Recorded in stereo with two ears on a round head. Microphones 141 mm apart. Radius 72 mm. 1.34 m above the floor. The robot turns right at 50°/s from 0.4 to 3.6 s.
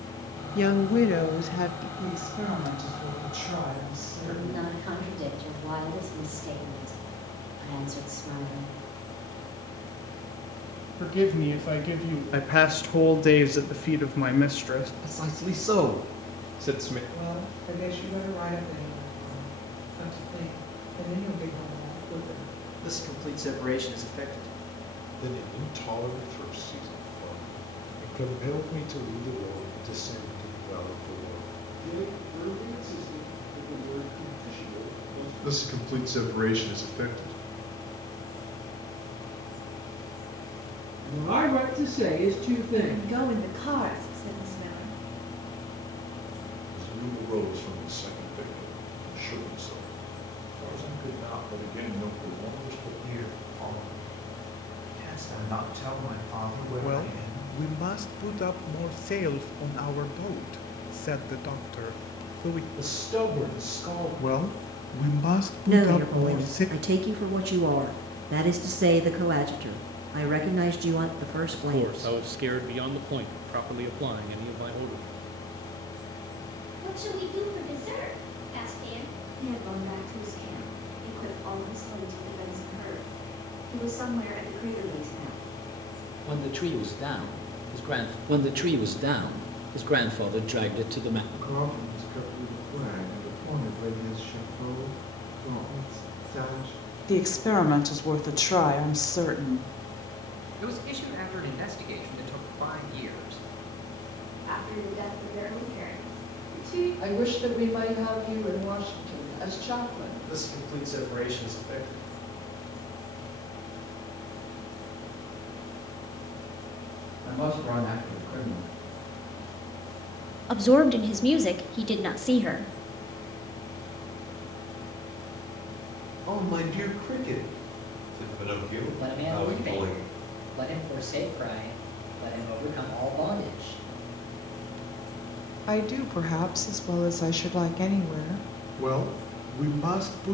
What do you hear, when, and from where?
0.6 s a woman speaking: 55° left, 0.7 m; by 1.9 s 120° left, 0.7 m
2.0 s a woman speaking: 160° right, 2.5 m; by 4.7 s 80° right, 2.5 m
4.2 s a woman speaking: 30° right (ahead or behind), 3 m
11.0 s a man speaking: 30° left (ahead or behind), 1.3 m
12.3 s a man speaking: 70° left (ahead or behind), 0.6 m
15.0 s a man speaking: 20° right (ahead or behind), 0.8 m
17.1 s a woman speaking: 35° right (ahead or behind), 4 m
22.8 s a man speaking: 5° right (ahead or behind), 1.9 m
25.2 s a man speaking: 30° left (ahead or behind), 1.2 m
31.8 s a man speaking: 65° right (ahead or behind), 2 m
35.4 s a man speaking: 80° right, 1.8 m
41.0 s a woman speaking: 40° right (ahead or behind), 2 m
42.8 s a woman speaking: 40° right (ahead or behind), 1.8 m
46.7 s a man speaking: 20° right (ahead or behind), 2.5 m
53.0 s a man speaking: 15° right (ahead or behind), 4 m
56.8 s a man speaking: 55° left (ahead or behind), 0.5 m
62.8 s a man speaking: 10° right (ahead or behind), 5.5 m
64.2 s a man speaking: 60° left (ahead or behind), 0.8 m
65.7 s a woman speaking: 75° right (ahead or behind), 0.6 m
71.5 s a man speaking: 65° right (ahead or behind), 0.5 m
76.8 s a woman speaking: 45° right (ahead or behind), 5.5 m
79.4 s a woman speaking: 15° right (ahead or behind), 4.5 m
86.3 s a man speaking: 5° left (ahead or behind), 1.2 m
88.3 s a man speaking: 60° right (ahead or behind), 0.8 m
91.3 s a woman speaking: 80° right, 2.0 m
97.1 s a woman speaking: 25° left (ahead or behind), 0.9 m
100.6 s a man speaking: 80° right, 1.5 m
104.5 s a woman speaking: 35° right (ahead or behind), 4.5 m
107.0 s a woman speaking: 25° right (ahead or behind), 5 m
110.3 s a man speaking: 25° right (ahead or behind), 5 m
117.2 s a man speaking: 30° right (ahead or behind), 4.5 m
120.5 s a woman speaking: centre (ahead or behind), 0.9 m
126.3 s a man speaking: 30° right (ahead or behind), 2.5 m
129.0 s a man speaking: 60° right (ahead or behind), 3 m
135.7 s a woman speaking: 25° left (ahead or behind), 0.7 m
138.8 s a man speaking: 10° right (ahead or behind), 1.2 m